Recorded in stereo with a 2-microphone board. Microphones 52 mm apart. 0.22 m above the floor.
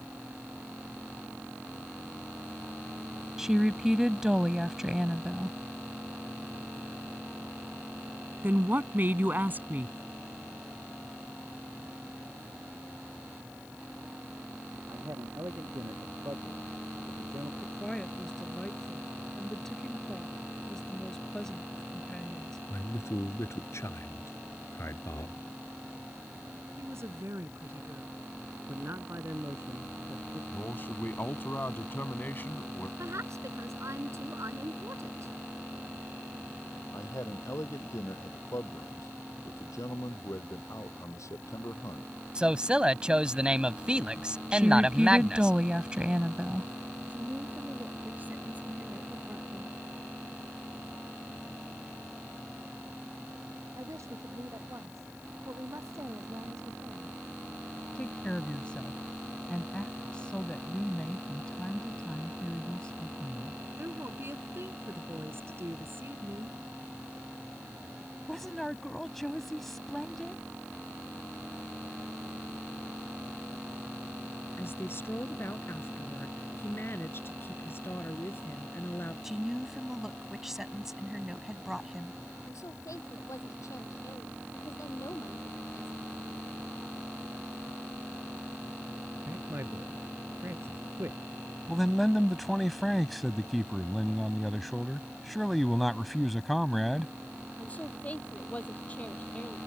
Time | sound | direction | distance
3.4 | a woman speaking | 10° right (ahead or behind) | ?
8.4 | a woman speaking | 40° right (ahead or behind) | ?
14.9 | a man speaking | 70° right (ahead or behind) | ?
17.6 | a woman speaking | 10° left (ahead or behind) | ?
22.7 | a man speaking | 60° left (ahead or behind) | ?
26.8 | a woman speaking | 60° right (ahead or behind) | ?
28.7 | a man speaking | 50° right (ahead or behind) | ?
30.5 | a man speaking | 40° left (ahead or behind) | ?
33.0 | a woman speaking | 65° right (ahead or behind) | ?
36.9 | a man speaking | 70° left (ahead or behind) | ?
42.4 | a man speaking | 20° right (ahead or behind) | ?
44.5 | a woman speaking | 20° right (ahead or behind) | ?
47.1 | a woman speaking | 35° right (ahead or behind) | ?
53.8 | a woman speaking | 70° right (ahead or behind) | ?
57.9 | a woman speaking | 20° left (ahead or behind) | ?
63.8 | a woman speaking | 50° right (ahead or behind) | ?
68.3 | a woman speaking | 5° left (ahead or behind) | ?
74.6 | a woman speaking | 45° left (ahead or behind) | ?
79.2 | a woman speaking | 5° right (ahead or behind) | ?
82.5 | a woman speaking | 75° left (ahead or behind) | ?
89.2 | a man speaking | 55° right (ahead or behind) | ?
91.7 | a man speaking | centre (ahead or behind) | ?
97.6 | a woman speaking | 25° left (ahead or behind) | ?